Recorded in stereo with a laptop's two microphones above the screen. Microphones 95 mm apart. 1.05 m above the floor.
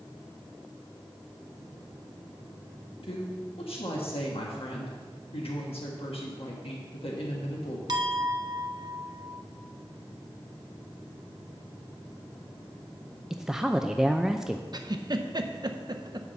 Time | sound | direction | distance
3.0 | a woman speaking | 75° left (ahead or behind) | 1.3 m
7.9 | a clink | 45° right (ahead or behind) | 0.9 m
13.3 | a woman speaking | 5° right (ahead or behind) | 0.5 m
14.7 | a giggle | 45° right (ahead or behind) | 0.6 m